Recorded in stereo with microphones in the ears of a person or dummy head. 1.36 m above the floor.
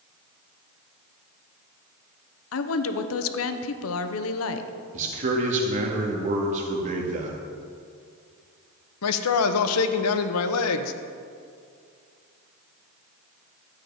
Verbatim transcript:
I wonder what those grand people are really like. His courteous manner and words forbade that. My straw is all shaking down into my legs.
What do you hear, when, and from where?
2.5 s a woman speaking: 70° left (ahead or behind), 0.9 m
4.9 s a man speaking: 40° right (ahead or behind), 2 m
9.0 s a man speaking: 85° left, 0.9 m